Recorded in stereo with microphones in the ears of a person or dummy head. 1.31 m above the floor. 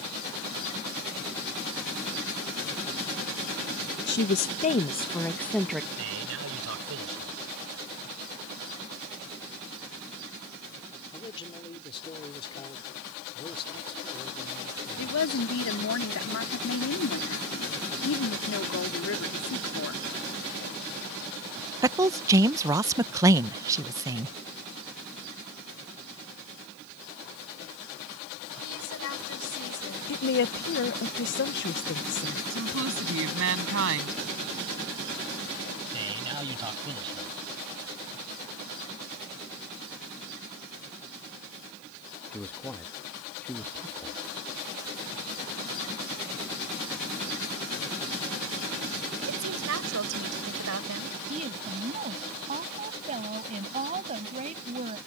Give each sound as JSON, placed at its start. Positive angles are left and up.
{"t": 4.1, "sound": "a woman speaking", "side_deg": 55}
{"t": 6.0, "sound": "a man speaking", "side_deg": -75}
{"t": 11.1, "sound": "a man speaking", "side_deg": 25}
{"t": 15.0, "sound": "a woman speaking", "side_deg": 70}
{"t": 21.8, "sound": "a woman speaking", "side_deg": -20}
{"t": 28.6, "sound": "a woman speaking", "side_deg": 70}
{"t": 30.1, "sound": "a woman speaking", "side_deg": 55}
{"t": 32.5, "sound": "a woman speaking", "side_deg": -70}
{"t": 35.9, "sound": "a man speaking", "side_deg": -25}
{"t": 42.3, "sound": "a man speaking", "side_deg": 10}
{"t": 49.3, "sound": "a woman speaking", "side_deg": -75}
{"t": 51.3, "sound": "a woman speaking", "side_deg": -35}